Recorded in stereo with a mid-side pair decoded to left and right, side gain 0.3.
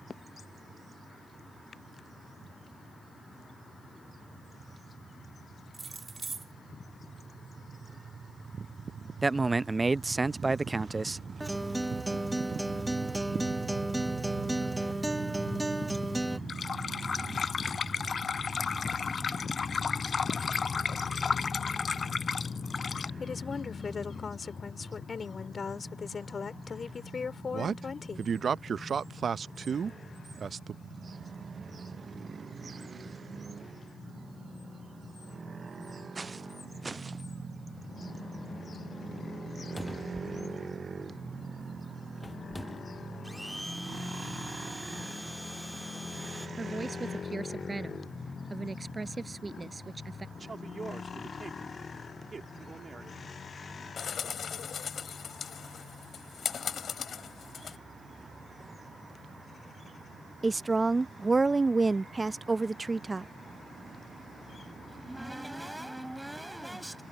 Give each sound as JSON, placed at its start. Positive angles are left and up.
{"t": 5.7, "sound": "keys jangling", "azimuth_deg": -45}
{"t": 9.2, "sound": "a man speaking", "azimuth_deg": -30}
{"t": 11.4, "sound": "a guitar", "azimuth_deg": -15}
{"t": 16.5, "sound": "a running tap", "azimuth_deg": 55}
{"t": 23.2, "sound": "a woman speaking", "azimuth_deg": 50}
{"t": 27.5, "sound": "a man speaking", "azimuth_deg": -65}
{"t": 36.1, "sound": "footsteps", "azimuth_deg": -40}
{"t": 39.8, "sound": "a cupboard door", "azimuth_deg": 15}
{"t": 43.2, "sound": "a blender", "azimuth_deg": -5}
{"t": 46.6, "sound": "a woman speaking", "azimuth_deg": -35}
{"t": 50.4, "sound": "a woman speaking", "azimuth_deg": -45}
{"t": 54.0, "sound": "a bird", "azimuth_deg": 70}
{"t": 60.4, "sound": "a woman speaking", "azimuth_deg": -35}
{"t": 64.9, "sound": "a cupboard door", "azimuth_deg": -15}